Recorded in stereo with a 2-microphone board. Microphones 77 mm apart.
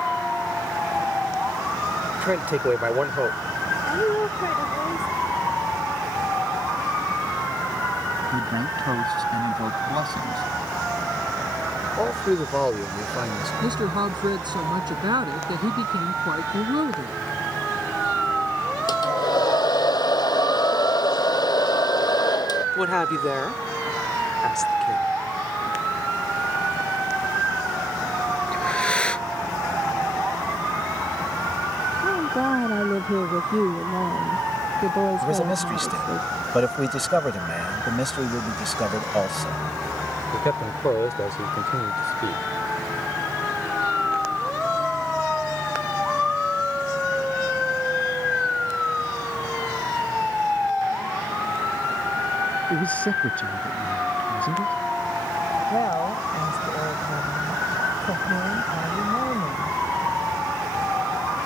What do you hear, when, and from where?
2.2 s a man speaking: 25° right (ahead or behind)
3.9 s a woman speaking: 40° left (ahead or behind)
8.3 s a man speaking: 70° right (ahead or behind)
12.0 s a man speaking: 5° left (ahead or behind)
13.6 s a woman speaking: 75° right (ahead or behind)
18.9 s a hair dryer: 60° left (ahead or behind)
22.8 s a woman speaking: 5° left (ahead or behind)
28.5 s breathing: 10° left (ahead or behind)
32.0 s a woman speaking: centre (ahead or behind)
35.2 s a man speaking: centre (ahead or behind)
40.3 s a man speaking: 45° left (ahead or behind)
52.7 s a man speaking: 15° left (ahead or behind)
55.7 s a woman speaking: 60° left (ahead or behind)